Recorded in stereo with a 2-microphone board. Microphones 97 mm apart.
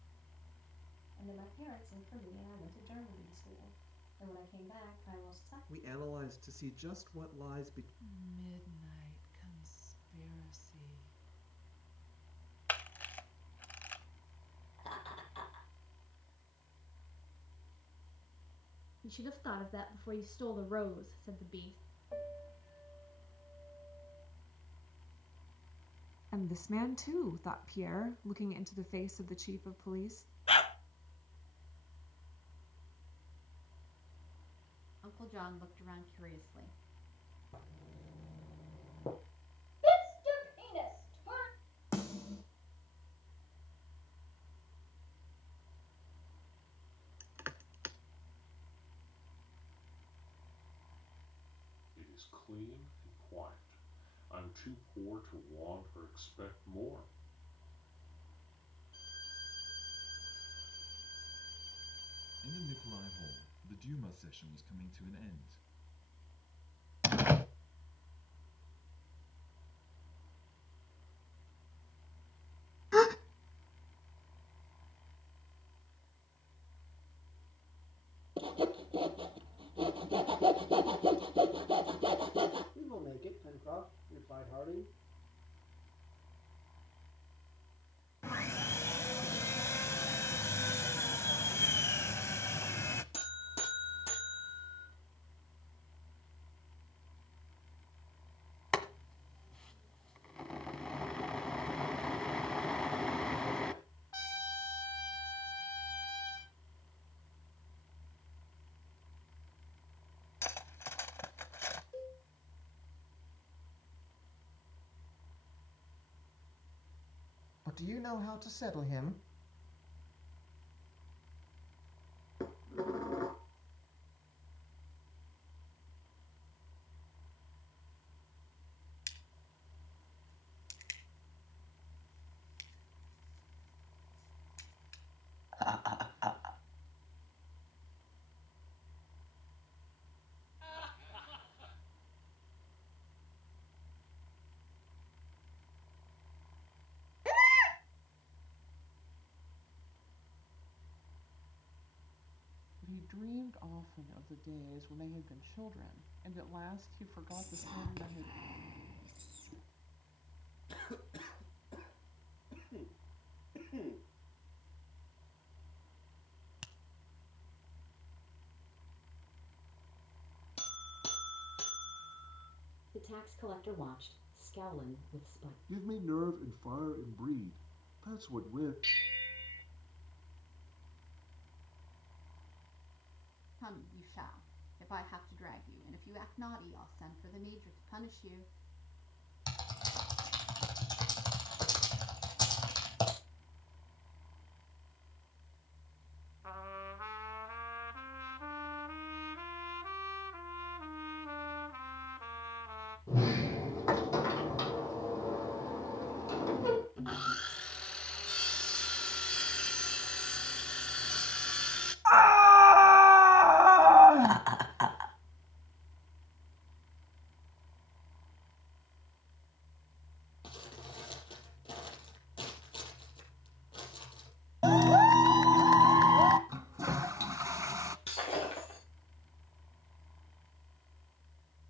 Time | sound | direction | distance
1.2 | a woman speaking | 40° left (ahead or behind) | 9 m
5.7 | a man speaking | 30° right (ahead or behind) | 3 m
8.0 | whispering | 5° right (ahead or behind) | 2.0 m
12.7 | a camera shutter | 20° left (ahead or behind) | 0.8 m
14.8 | laughter | 70° left (ahead or behind) | 10 m
19.0 | a woman speaking | 45° left (ahead or behind) | 2.5 m
22.1 | a piano | 15° right (ahead or behind) | 1.6 m
26.3 | a woman speaking | 35° left (ahead or behind) | 1.5 m
30.5 | a dog barking | 80° left | 0.6 m
35.0 | a woman speaking | 15° left (ahead or behind) | 2 m
37.5 | writing | 75° left (ahead or behind) | 7.5 m
39.8 | a shout | 75° left (ahead or behind) | 6 m
41.9 | a snare drum | 25° left (ahead or behind) | 5 m
47.2 | crushing | 25° right (ahead or behind) | 0.6 m
52.0 | a man speaking | 55° left (ahead or behind) | 8.5 m
58.9 | a violin | 45° left (ahead or behind) | 1.4 m
62.4 | a man speaking | 10° left (ahead or behind) | 2.5 m
67.0 | a door slam | 20° right (ahead or behind) | 0.6 m
72.9 | a gasp | centre (ahead or behind) | 1.0 m
78.4 | sawing | 60° right (ahead or behind) | 1.6 m
82.8 | a man speaking | 40° left (ahead or behind) | 7 m
88.2 | sawing | 25° left (ahead or behind) | 0.6 m
93.1 | a buzzer | 80° left | 8.5 m
98.7 | boiling | 10° left (ahead or behind) | 1.5 m
104.1 | a trumpet | 40° left (ahead or behind) | 4 m
110.4 | cutlery clinking | 25° left (ahead or behind) | 0.6 m
111.9 | a cowbell | 35° left (ahead or behind) | 4.5 m
117.7 | a man speaking | 40° left (ahead or behind) | 2.0 m
122.4 | dishes clattering | 35° left (ahead or behind) | 2 m
129.1 | a crack | 30° left (ahead or behind) | 1.7 m
135.5 | laughter | 40° right (ahead or behind) | 1.4 m
140.6 | laughter | 20° left (ahead or behind) | 7 m
147.2 | a baby crying | 10° right (ahead or behind) | 2.5 m
152.8 | a woman speaking | 35° right (ahead or behind) | 1.4 m
157.3 | whispering | 55° right (ahead or behind) | 4.5 m
160.7 | a cough | 55° left (ahead or behind) | 4 m
166.6 | a finger snap | 10° right (ahead or behind) | 1.2 m
170.6 | a buzzer | 85° left | 2.5 m
172.9 | a woman speaking | 80° left | 8.5 m
175.7 | a man speaking | 45° right (ahead or behind) | 1.8 m
178.8 | a bell | 45° right (ahead or behind) | 0.7 m
183.6 | a woman speaking | 35° left (ahead or behind) | 1.8 m
189.5 | typing on a keyboard | 45° left (ahead or behind) | 3 m
196.4 | a trumpet | 30° right (ahead or behind) | 1.1 m
203.1 | a sliding door | 30° left (ahead or behind) | 3 m
207.0 | sawing | 10° left (ahead or behind) | 0.9 m
212.1 | a scream | 30° right (ahead or behind) | 1.2 m
214.2 | laughter | 30° right (ahead or behind) | 1.5 m
220.4 | crumpling | 60° left (ahead or behind) | 4 m
224.6 | a clap | 40° right (ahead or behind) | 1.4 m
226.5 | a toilet flushing | 30° right (ahead or behind) | 0.6 m
228.1 | breaking glass | 85° left | 7 m